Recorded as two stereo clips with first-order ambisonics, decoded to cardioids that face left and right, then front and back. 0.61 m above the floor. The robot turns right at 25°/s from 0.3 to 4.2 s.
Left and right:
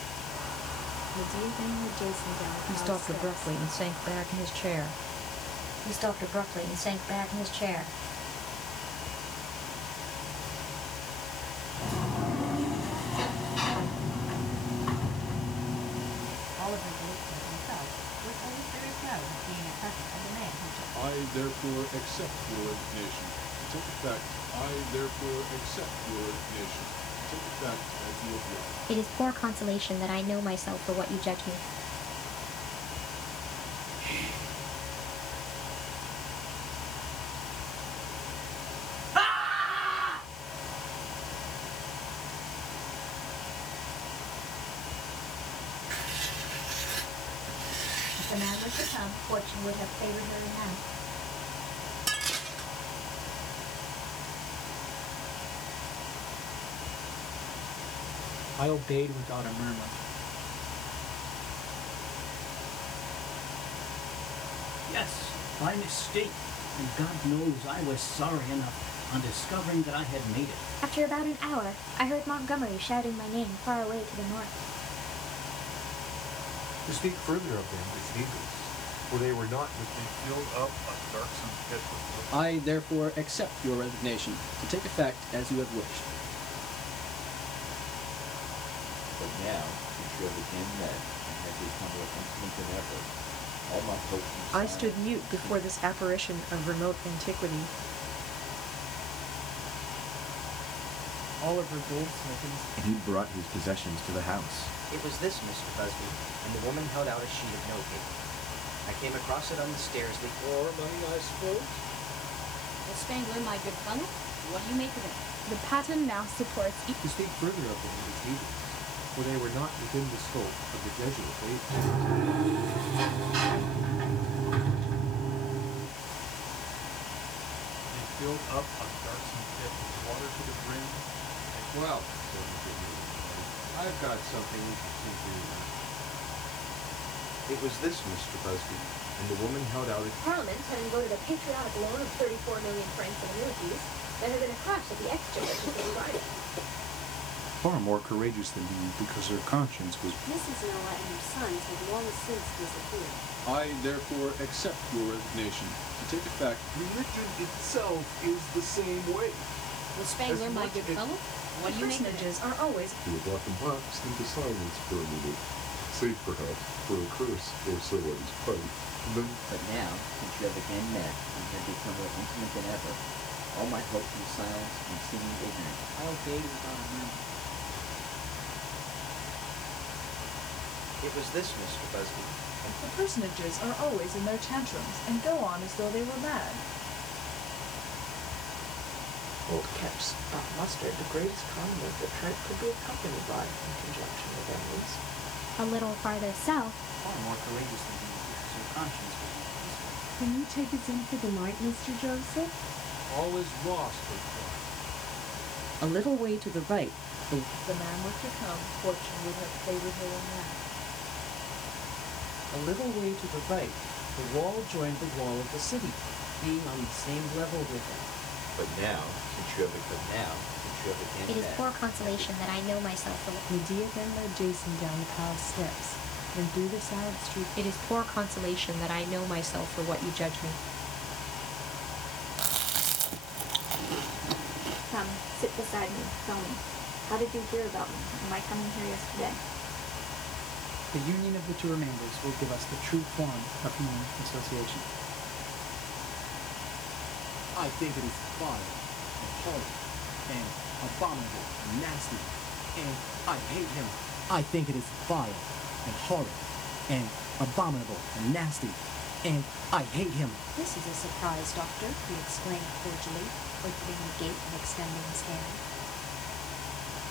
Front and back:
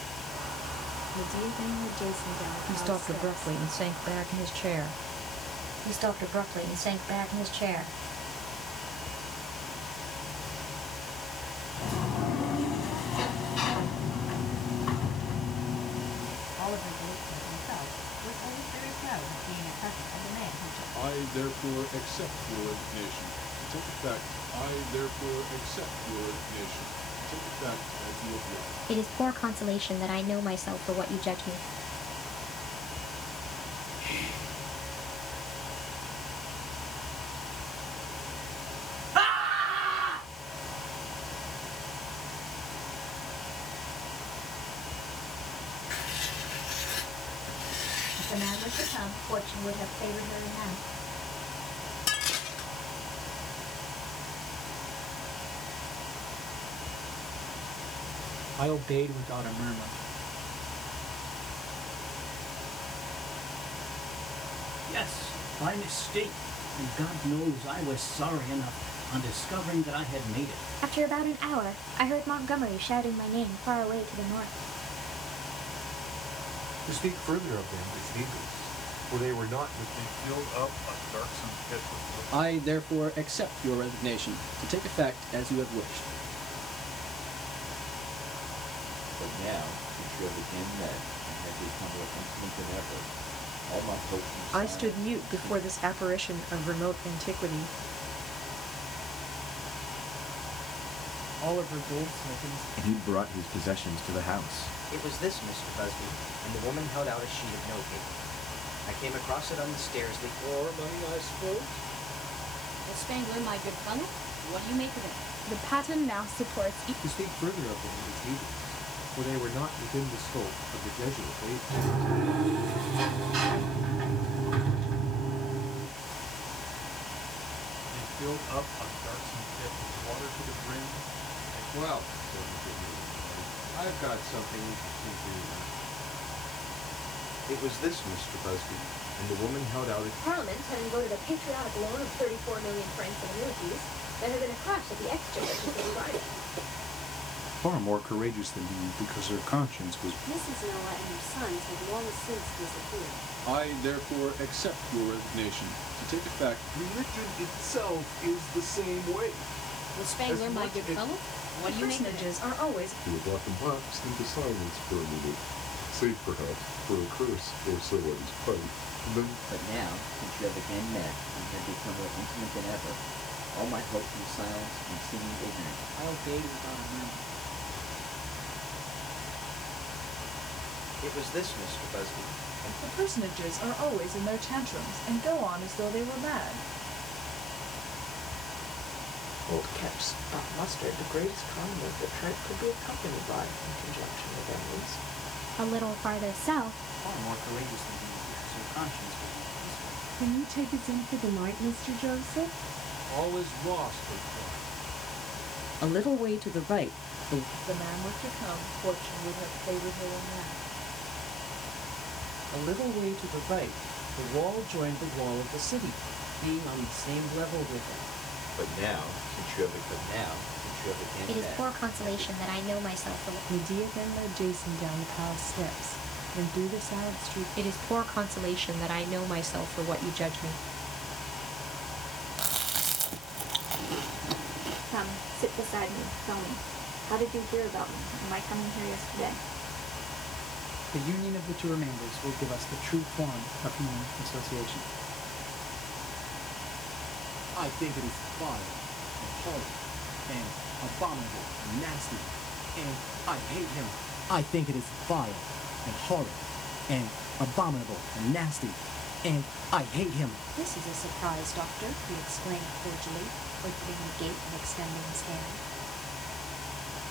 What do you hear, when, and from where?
1.1 s a woman speaking: 50° left, 1.7 m; by 3.5 s 110° left, 1.7 m
2.7 s a woman speaking: 170° left, 0.6 m; by 5.0 s 155° right, 0.6 m
5.8 s a woman speaking: straight behind, 1.9 m
11.8 s a sliding door: 25° left, 0.5 m
16.6 s a woman speaking: 30° right, 3.5 m
20.9 s a man speaking: 50° right, 0.8 m
24.5 s a man speaking: 135° left, 1.7 m
28.9 s a woman speaking: 40° left, 0.7 m
34.0 s whispering: 40° right, 3 m
39.1 s a scream: 160° right, 1.6 m
45.9 s writing: 45° right, 2.5 m
48.2 s a woman speaking: 75° right, 2.5 m
52.1 s dishes clattering: 20° right, 0.5 m
58.6 s a man speaking: 135° left, 1.3 m
64.9 s a man speaking: 95° left, 1.9 m
70.8 s a woman speaking: 170° right, 1.0 m
76.9 s a man speaking: 130° left, 2.0 m
80.0 s a man speaking: 55° right, 3 m
82.3 s a man speaking: 175° right, 0.8 m
89.2 s a man speaking: 145° left, 2 m
94.5 s a woman speaking: 120° right, 0.7 m
101.4 s a woman speaking: 110° right, 0.7 m
102.8 s a man speaking: 5° right, 0.7 m
104.9 s a man speaking: 60° right, 2 m
110.4 s a man speaking: 110° left, 1.6 m
112.9 s a woman speaking: 160° right, 1.2 m
115.5 s a woman speaking: 100° right, 0.5 m
117.0 s a man speaking: 70° right, 0.8 m
121.7 s a sliding door: 130° right, 1.4 m
127.9 s a man speaking: 95° left, 1.9 m
131.7 s a man speaking: 80° right, 2.5 m
137.5 s a man speaking: 40° left, 1.3 m
140.2 s a woman speaking: 80° right, 1.9 m
145.4 s a cough: 150° left, 1.2 m
147.6 s a man speaking: 70° right, 0.7 m
150.3 s a woman speaking: 100° left, 1.6 m
153.5 s a man speaking: 175° right, 1.3 m
156.7 s a man speaking: 95° right, 1.7 m
160.0 s a woman speaking: 45° right, 1.6 m
161.7 s a woman speaking: 65° right, 2.5 m
163.1 s a man speaking: 20° right, 1.8 m
169.5 s a man speaking: 105° right, 1.3 m
176.0 s a man speaking: 150° right, 1.0 m
181.0 s a man speaking: 85° right, 1.8 m
182.8 s a woman speaking: 140° left, 1.6 m
189.5 s a woman speaking: 35° right, 2 m
195.6 s a woman speaking: 135° left, 0.6 m
197.0 s a man speaking: 45° right, 3 m
200.2 s a woman speaking: 165° left, 0.8 m
203.1 s a man speaking: 150° left, 1.7 m
205.8 s a woman speaking: 30° right, 0.6 m
207.5 s a woman speaking: 135° left, 1.2 m
212.5 s a woman speaking: 150° left, 1.7 m
218.6 s a man speaking: 60° right, 2.5 m
219.9 s a man speaking: 125° left, 1.9 m
221.3 s a woman speaking: 115° left, 1.0 m
223.5 s a woman speaking: 145° left, 0.9 m
227.6 s a woman speaking: 170° right, 0.5 m
232.4 s chewing: 115° right, 0.5 m
234.9 s a woman speaking: 170° right, 1.4 m
240.9 s a man speaking: 80° right, 1.1 m
247.6 s a man speaking: 105° left, 1.2 m
254.3 s a man speaking: straight ahead, 0.6 m
260.6 s a woman speaking: 130° left, 1.2 m